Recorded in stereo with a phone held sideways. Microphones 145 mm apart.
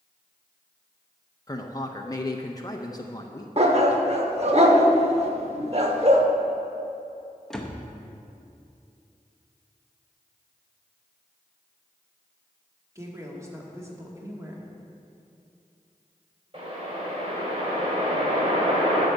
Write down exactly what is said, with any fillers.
Colonel Hawker made a contrivance upon wheels. Gabriel was not visible anywhere.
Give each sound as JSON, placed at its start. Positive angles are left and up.
{"t": 1.5, "sound": "a man speaking", "side_deg": 25, "distance_m": 0.5}
{"t": 3.6, "sound": "a dog barking", "side_deg": -45, "distance_m": 0.8}
{"t": 7.5, "sound": "a door slam", "side_deg": 5, "distance_m": 0.8}
{"t": 12.9, "sound": "a woman speaking", "side_deg": -20, "distance_m": 1.5}
{"t": 16.5, "sound": "a whoosh", "side_deg": -45, "distance_m": 1.9}